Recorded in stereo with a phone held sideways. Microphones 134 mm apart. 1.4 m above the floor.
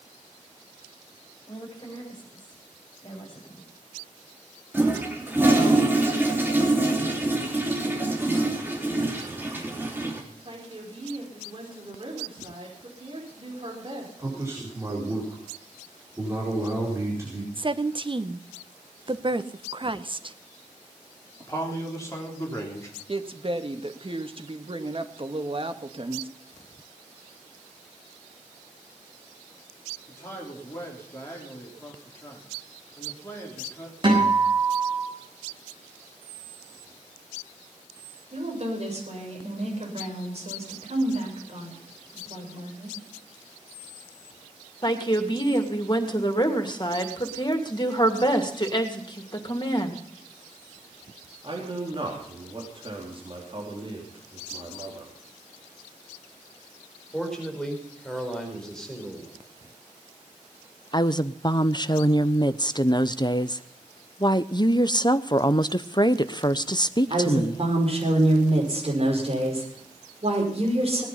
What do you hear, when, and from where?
1.5 s a woman speaking: 35° left (ahead or behind), 6.5 m
4.7 s a toilet flushing: 15° right (ahead or behind), 3 m
10.4 s a woman speaking: 40° right (ahead or behind), 4.5 m
14.2 s a man speaking: 20° right (ahead or behind), 4.5 m
17.6 s a woman speaking: 40° right (ahead or behind), 0.9 m
21.4 s a man speaking: 20° left (ahead or behind), 3.5 m
23.1 s a woman speaking: 40° right (ahead or behind), 1.4 m
30.1 s a man speaking: 20° left (ahead or behind), 3.5 m
34.0 s a guitar: 35° right (ahead or behind), 8 m
38.3 s a woman speaking: 50° right (ahead or behind), 7 m
44.8 s a woman speaking: 35° left (ahead or behind), 2.5 m
51.4 s a man speaking: 40° right (ahead or behind), 3.5 m
57.1 s a man speaking: 5° left (ahead or behind), 4.5 m
60.9 s a woman speaking: 35° left (ahead or behind), 0.6 m
67.1 s a woman speaking: 50° right (ahead or behind), 5.5 m